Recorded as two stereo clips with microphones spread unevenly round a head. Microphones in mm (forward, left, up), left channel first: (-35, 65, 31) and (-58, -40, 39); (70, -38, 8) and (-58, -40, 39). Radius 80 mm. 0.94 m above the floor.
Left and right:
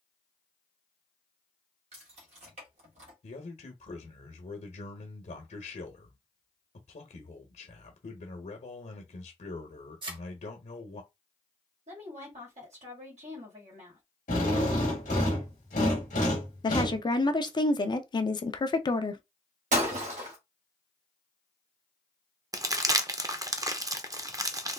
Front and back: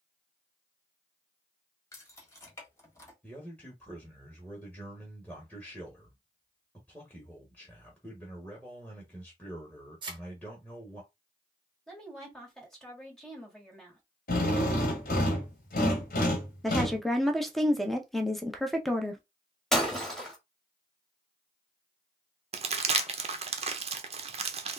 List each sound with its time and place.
1.9 s keys jangling: 65° right, 1.7 m
3.2 s a man speaking: 80° left, 1.0 m
10.0 s a thud: 140° right, 1.0 m
11.9 s a woman speaking: 80° right, 2 m
14.3 s a drill: 40° left, 1.2 m
16.6 s a woman speaking: 75° left, 0.6 m
19.7 s breaking glass: 90° right, 1.7 m
22.5 s crumpling: 150° right, 0.7 m